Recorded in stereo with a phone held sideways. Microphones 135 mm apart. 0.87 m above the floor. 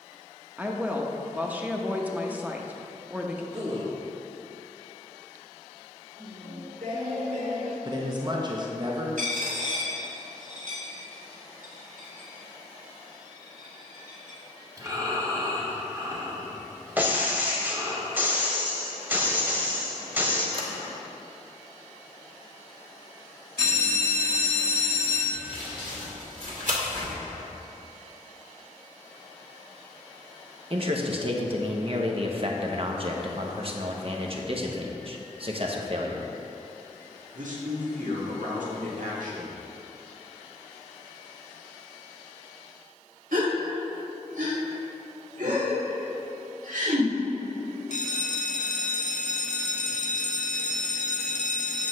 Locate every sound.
0.6 s a woman speaking: 10° right (ahead or behind), 0.7 m
3.5 s a man speaking: 50° right (ahead or behind), 1.6 m
6.2 s singing: 85° right, 2 m
7.8 s a man speaking: 35° right (ahead or behind), 0.8 m
9.2 s a dropped coin: 75° right (ahead or behind), 2.5 m
14.8 s breathing: 25° right (ahead or behind), 1.0 m
17.0 s breaking glass: 15° right (ahead or behind), 1.2 m
20.5 s a sliding door: 40° right (ahead or behind), 1.0 m
23.6 s a bell: 25° left (ahead or behind), 1.6 m
25.3 s sawing: 70° right (ahead or behind), 2.5 m
30.7 s a man speaking: 45° right (ahead or behind), 0.7 m
37.3 s a man speaking: 75° right (ahead or behind), 1.5 m
43.3 s a gasp: 75° right (ahead or behind), 1.4 m
47.9 s a bell: 65° left (ahead or behind), 0.5 m